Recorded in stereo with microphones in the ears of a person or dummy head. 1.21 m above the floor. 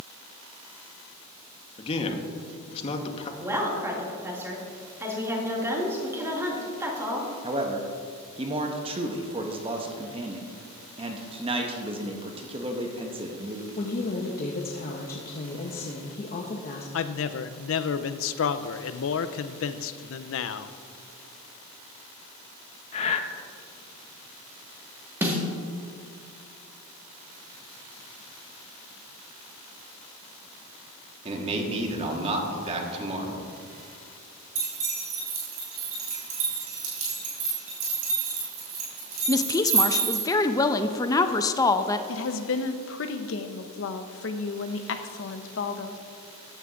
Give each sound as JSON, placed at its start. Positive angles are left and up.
{"t": 1.8, "sound": "a man speaking", "side_deg": 30, "distance_m": 1.1}
{"t": 3.4, "sound": "a woman speaking", "side_deg": -15, "distance_m": 2.5}
{"t": 7.4, "sound": "a man speaking", "side_deg": -20, "distance_m": 0.7}
{"t": 13.8, "sound": "a woman speaking", "side_deg": 45, "distance_m": 0.8}
{"t": 16.9, "sound": "a man speaking", "side_deg": 65, "distance_m": 0.5}
{"t": 22.9, "sound": "breathing", "side_deg": 35, "distance_m": 0.7}
{"t": 25.2, "sound": "a snare drum", "side_deg": -10, "distance_m": 1.6}
{"t": 31.2, "sound": "a man speaking", "side_deg": -30, "distance_m": 1.3}
{"t": 34.5, "sound": "keys jangling", "side_deg": -40, "distance_m": 3.5}
{"t": 39.3, "sound": "a woman speaking", "side_deg": 20, "distance_m": 0.5}
{"t": 42.1, "sound": "a woman speaking", "side_deg": 60, "distance_m": 0.8}